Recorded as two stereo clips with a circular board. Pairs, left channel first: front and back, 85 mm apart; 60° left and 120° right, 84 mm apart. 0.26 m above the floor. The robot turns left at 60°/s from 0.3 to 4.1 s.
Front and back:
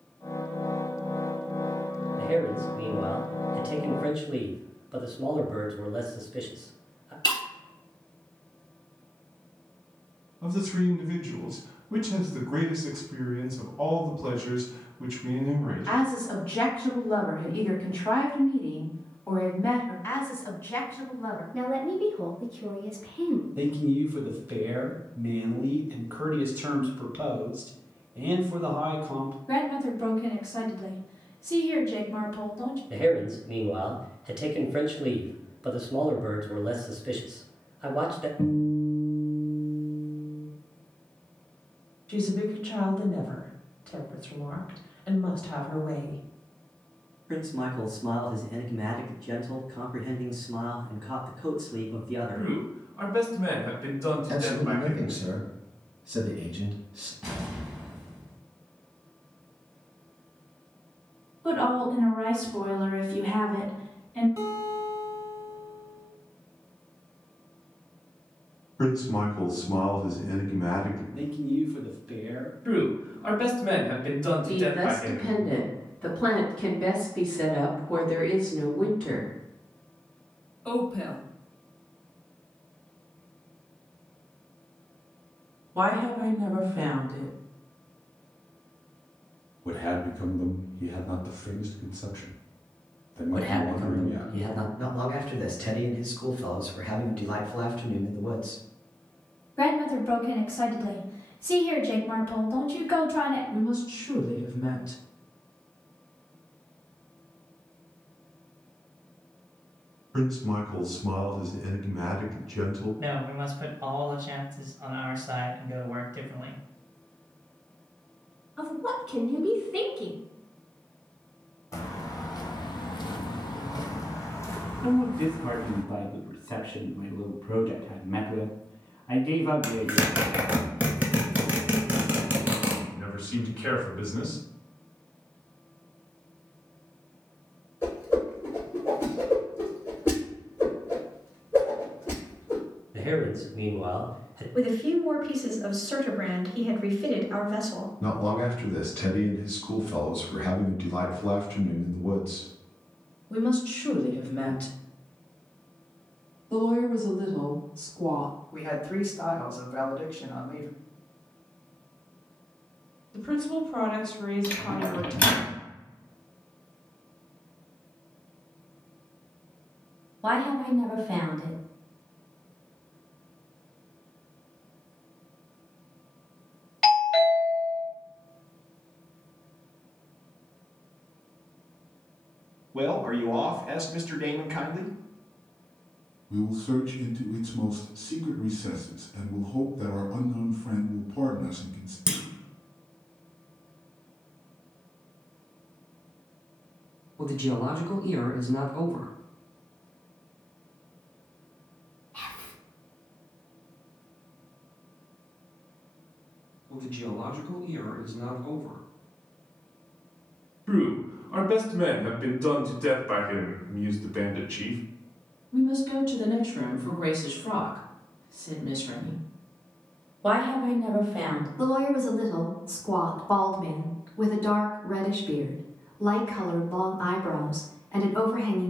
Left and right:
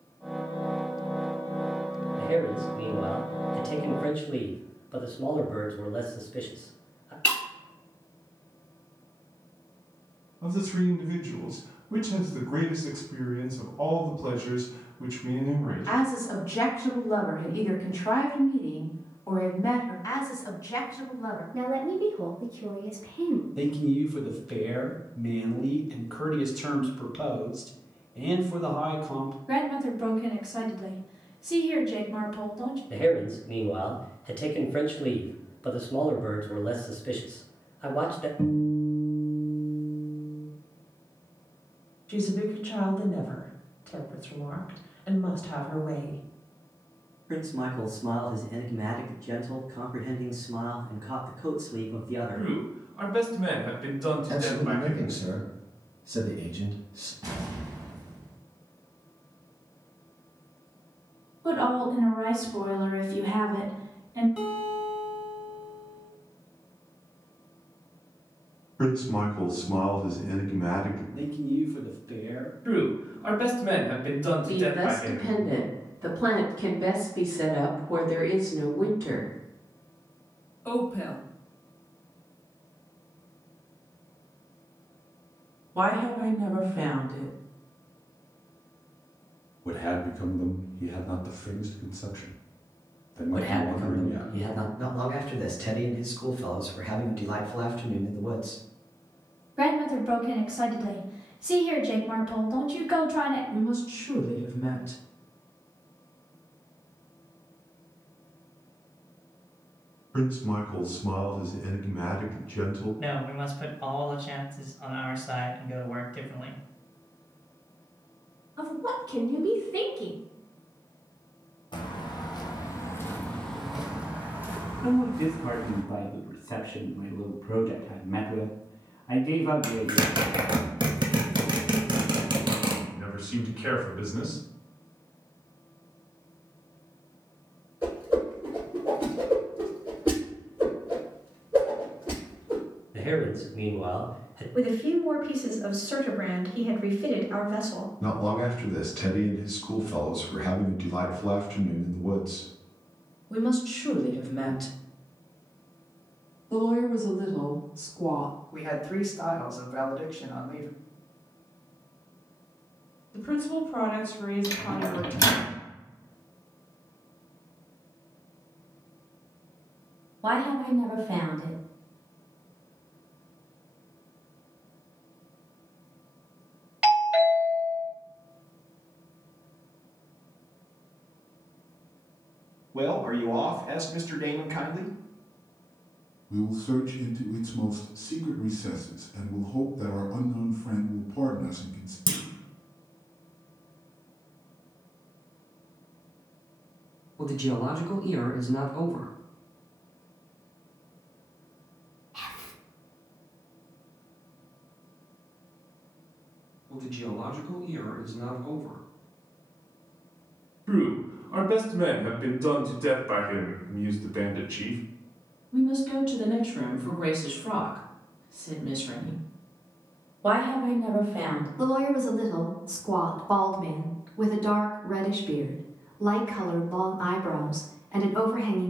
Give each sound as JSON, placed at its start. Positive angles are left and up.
{"t": 2.2, "sound": "a man speaking", "azimuth_deg": -135, "distance_m": 1.0}
{"t": 7.2, "sound": "breaking glass", "azimuth_deg": -15, "distance_m": 1.0}
{"t": 10.4, "sound": "a man speaking", "azimuth_deg": -95, "distance_m": 1.3}
{"t": 15.9, "sound": "a woman speaking", "azimuth_deg": 60, "distance_m": 1.2}
{"t": 20.0, "sound": "a woman speaking", "azimuth_deg": 35, "distance_m": 1.7}
{"t": 21.5, "sound": "a woman speaking", "azimuth_deg": -80, "distance_m": 1.5}
{"t": 23.6, "sound": "a man speaking", "azimuth_deg": 155, "distance_m": 1.0}
{"t": 29.5, "sound": "a woman speaking", "azimuth_deg": -35, "distance_m": 1.4}
{"t": 32.9, "sound": "a man speaking", "azimuth_deg": 110, "distance_m": 1.0}
{"t": 38.4, "sound": "a guitar", "azimuth_deg": -30, "distance_m": 1.7}
{"t": 42.1, "sound": "a woman speaking", "azimuth_deg": 35, "distance_m": 1.0}
{"t": 47.3, "sound": "a man speaking", "azimuth_deg": -80, "distance_m": 1.8}
{"t": 52.4, "sound": "a man speaking", "azimuth_deg": -35, "distance_m": 2.0}
{"t": 54.3, "sound": "a man speaking", "azimuth_deg": -95, "distance_m": 1.5}
{"t": 57.2, "sound": "an explosion", "azimuth_deg": -90, "distance_m": 1.3}
{"t": 61.4, "sound": "a woman speaking", "azimuth_deg": -80, "distance_m": 2.0}
{"t": 64.4, "sound": "a guitar", "azimuth_deg": 160, "distance_m": 0.9}
{"t": 68.8, "sound": "a man speaking", "azimuth_deg": -25, "distance_m": 1.7}
{"t": 71.2, "sound": "a man speaking", "azimuth_deg": -85, "distance_m": 1.9}
{"t": 72.7, "sound": "a man speaking", "azimuth_deg": -70, "distance_m": 1.7}
{"t": 74.5, "sound": "a woman speaking", "azimuth_deg": -75, "distance_m": 1.9}
{"t": 80.7, "sound": "a woman speaking", "azimuth_deg": 45, "distance_m": 1.0}
{"t": 85.8, "sound": "a woman speaking", "azimuth_deg": -140, "distance_m": 1.2}
{"t": 89.7, "sound": "a man speaking", "azimuth_deg": 35, "distance_m": 1.4}
{"t": 93.3, "sound": "a man speaking", "azimuth_deg": 30, "distance_m": 1.1}
{"t": 94.8, "sound": "a man speaking", "azimuth_deg": -70, "distance_m": 1.9}
{"t": 99.6, "sound": "a woman speaking", "azimuth_deg": -50, "distance_m": 1.8}
{"t": 103.5, "sound": "a woman speaking", "azimuth_deg": 5, "distance_m": 1.6}
{"t": 110.1, "sound": "a man speaking", "azimuth_deg": 85, "distance_m": 1.4}
{"t": 113.0, "sound": "a man speaking", "azimuth_deg": 150, "distance_m": 1.0}
{"t": 118.6, "sound": "a woman speaking", "azimuth_deg": -90, "distance_m": 1.9}
{"t": 121.7, "sound": "footsteps", "azimuth_deg": 50, "distance_m": 0.9}
{"t": 124.8, "sound": "a man speaking", "azimuth_deg": 45, "distance_m": 1.4}
{"t": 129.6, "sound": "a zipper", "azimuth_deg": -110, "distance_m": 0.8}
{"t": 132.9, "sound": "a man speaking", "azimuth_deg": -60, "distance_m": 1.5}
{"t": 137.8, "sound": "a whoosh", "azimuth_deg": -60, "distance_m": 1.9}
{"t": 142.9, "sound": "a man speaking", "azimuth_deg": -160, "distance_m": 1.0}
{"t": 144.5, "sound": "a woman speaking", "azimuth_deg": -85, "distance_m": 0.9}
{"t": 148.0, "sound": "a man speaking", "azimuth_deg": -15, "distance_m": 1.2}
{"t": 153.3, "sound": "a woman speaking", "azimuth_deg": -20, "distance_m": 0.9}
{"t": 156.5, "sound": "a woman speaking", "azimuth_deg": 25, "distance_m": 1.7}
{"t": 158.5, "sound": "a man speaking", "azimuth_deg": -25, "distance_m": 1.6}
{"t": 163.1, "sound": "a woman speaking", "azimuth_deg": 65, "distance_m": 0.9}
{"t": 164.4, "sound": "a microwave", "azimuth_deg": 60, "distance_m": 1.1}
{"t": 170.2, "sound": "a woman speaking", "azimuth_deg": -90, "distance_m": 1.5}
{"t": 176.8, "sound": "a doorbell", "azimuth_deg": -75, "distance_m": 1.3}
{"t": 182.7, "sound": "a man speaking", "azimuth_deg": -100, "distance_m": 1.2}
{"t": 186.3, "sound": "a man speaking", "azimuth_deg": 55, "distance_m": 1.4}
{"t": 192.1, "sound": "a clunk", "azimuth_deg": -100, "distance_m": 0.6}
{"t": 197.2, "sound": "a man speaking", "azimuth_deg": 40, "distance_m": 1.3}
{"t": 202.1, "sound": "whispering", "azimuth_deg": -45, "distance_m": 1.2}
{"t": 206.7, "sound": "a man speaking", "azimuth_deg": -25, "distance_m": 1.1}
{"t": 210.7, "sound": "a man speaking", "azimuth_deg": -70, "distance_m": 1.4}
{"t": 215.5, "sound": "a woman speaking", "azimuth_deg": -45, "distance_m": 1.5}
{"t": 220.2, "sound": "a woman speaking", "azimuth_deg": -105, "distance_m": 1.0}
{"t": 221.6, "sound": "a woman speaking", "azimuth_deg": -55, "distance_m": 1.7}